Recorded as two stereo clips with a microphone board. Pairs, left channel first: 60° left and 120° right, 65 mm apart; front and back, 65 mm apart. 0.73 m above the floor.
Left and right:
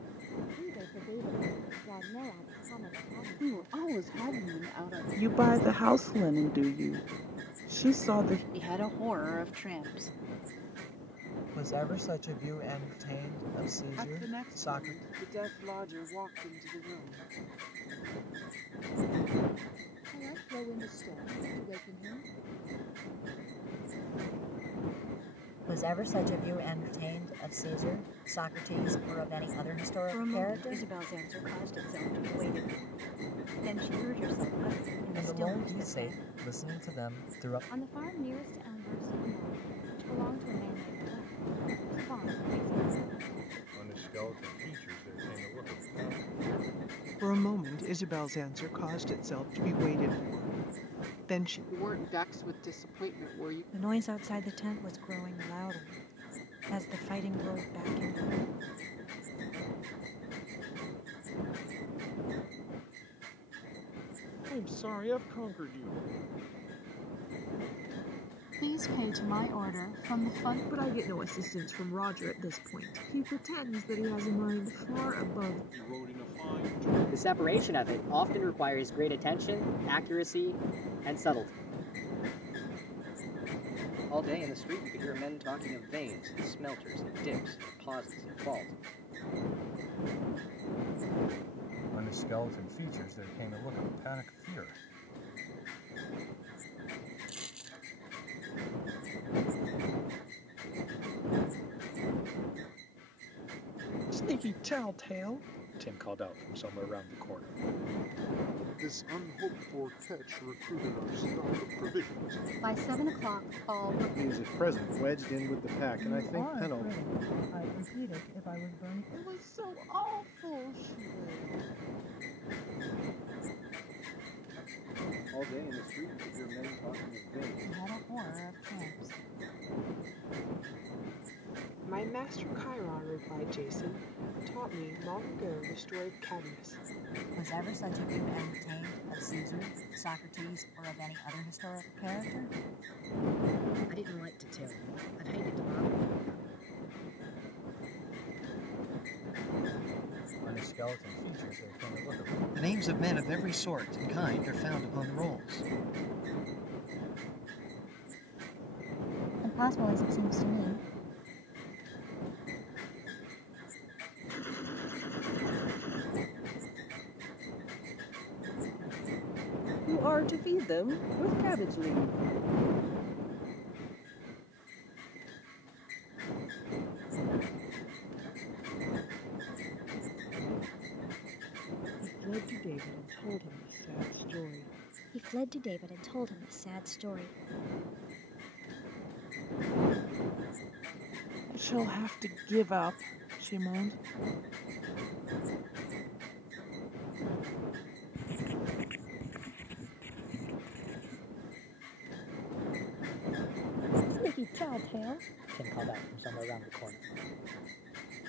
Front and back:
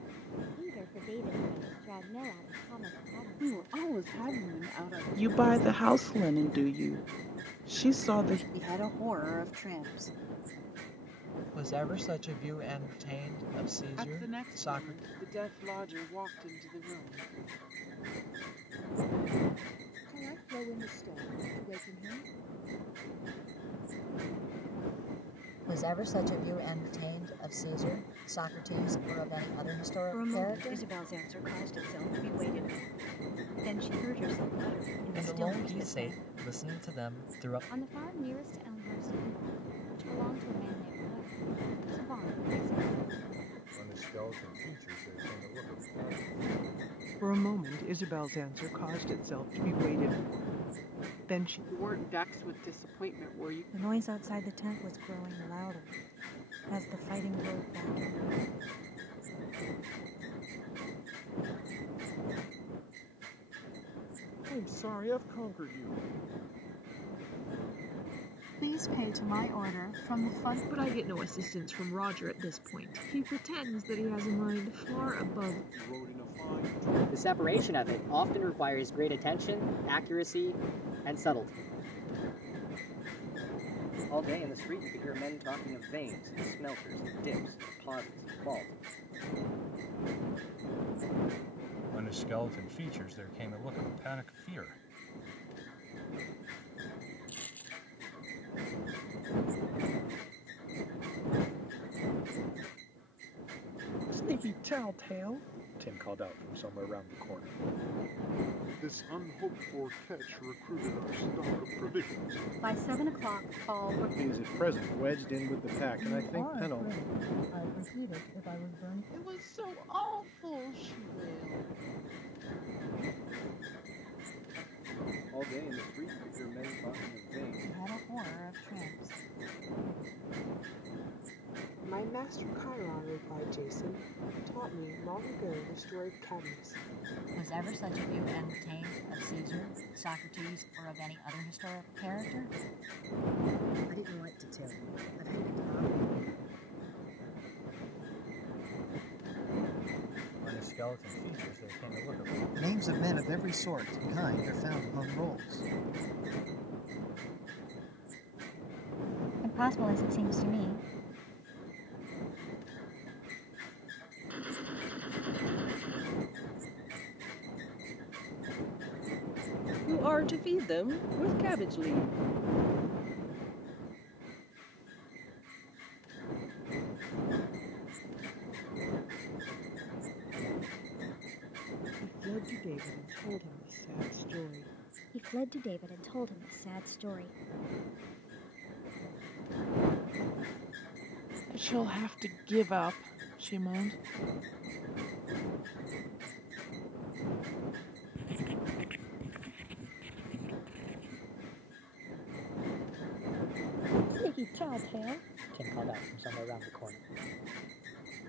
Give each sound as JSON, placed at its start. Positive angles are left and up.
{"t": 0.6, "sound": "a woman speaking", "azimuth_deg": 85}
{"t": 3.4, "sound": "a woman speaking", "azimuth_deg": -125}
{"t": 5.2, "sound": "a woman speaking", "azimuth_deg": -90}
{"t": 8.5, "sound": "a woman speaking", "azimuth_deg": 170}
{"t": 11.6, "sound": "a woman speaking", "azimuth_deg": 100}
{"t": 14.0, "sound": "a woman speaking", "azimuth_deg": -105}
{"t": 20.1, "sound": "a woman speaking", "azimuth_deg": 40}
{"t": 25.7, "sound": "a woman speaking", "azimuth_deg": 10}
{"t": 30.1, "sound": "a woman speaking", "azimuth_deg": -65}
{"t": 35.1, "sound": "a man speaking", "azimuth_deg": 95}
{"t": 37.7, "sound": "a woman speaking", "azimuth_deg": 110}
{"t": 43.8, "sound": "a man speaking", "azimuth_deg": 175}
{"t": 47.2, "sound": "a woman speaking", "azimuth_deg": 140}
{"t": 51.7, "sound": "a woman speaking", "azimuth_deg": 50}
{"t": 53.7, "sound": "a woman speaking", "azimuth_deg": 150}
{"t": 64.5, "sound": "a man speaking", "azimuth_deg": -5}
{"t": 68.6, "sound": "a woman speaking", "azimuth_deg": 40}
{"t": 70.7, "sound": "a woman speaking", "azimuth_deg": 100}
{"t": 75.7, "sound": "a man speaking", "azimuth_deg": -10}
{"t": 77.1, "sound": "a man speaking", "azimuth_deg": 25}
{"t": 84.1, "sound": "a man speaking", "azimuth_deg": -45}
{"t": 91.9, "sound": "a man speaking", "azimuth_deg": 95}
{"t": 97.3, "sound": "a dropped coin", "azimuth_deg": -50}
{"t": 104.1, "sound": "a man speaking", "azimuth_deg": 145}
{"t": 108.8, "sound": "a man speaking", "azimuth_deg": -120}
{"t": 112.6, "sound": "a woman speaking", "azimuth_deg": -135}
{"t": 114.2, "sound": "a man speaking", "azimuth_deg": 45}
{"t": 116.0, "sound": "a woman speaking", "azimuth_deg": 15}
{"t": 119.1, "sound": "a woman speaking", "azimuth_deg": -95}
{"t": 125.3, "sound": "a man speaking", "azimuth_deg": 50}
{"t": 127.7, "sound": "a woman speaking", "azimuth_deg": 40}
{"t": 131.9, "sound": "a woman speaking", "azimuth_deg": -20}
{"t": 137.4, "sound": "a woman speaking", "azimuth_deg": 110}
{"t": 143.9, "sound": "a man speaking", "azimuth_deg": 145}
{"t": 150.4, "sound": "a man speaking", "azimuth_deg": 40}
{"t": 152.6, "sound": "a man speaking", "azimuth_deg": 155}
{"t": 159.4, "sound": "a woman speaking", "azimuth_deg": 80}
{"t": 164.3, "sound": "a gunshot", "azimuth_deg": 115}
{"t": 169.9, "sound": "a woman speaking", "azimuth_deg": 85}
{"t": 182.0, "sound": "a woman speaking", "azimuth_deg": 125}
{"t": 185.1, "sound": "a woman speaking", "azimuth_deg": -40}
{"t": 191.5, "sound": "a woman speaking", "azimuth_deg": -120}
{"t": 198.2, "sound": "writing", "azimuth_deg": 115}
{"t": 204.1, "sound": "a man speaking", "azimuth_deg": 120}